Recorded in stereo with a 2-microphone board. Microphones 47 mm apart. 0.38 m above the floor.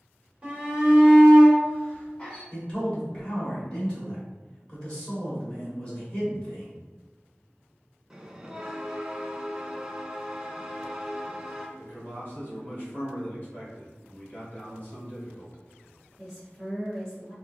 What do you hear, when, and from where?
0.4 s a shout: 20° right (ahead or behind), 1.6 m; by 2.4 s 20° left (ahead or behind), 1.5 m
2.5 s a man speaking: 20° left (ahead or behind), 1.6 m
8.1 s a bell: 15° right (ahead or behind), 0.5 m
11.8 s a man speaking: 35° left (ahead or behind), 1.6 m
16.2 s a woman speaking: 5° left (ahead or behind), 1.2 m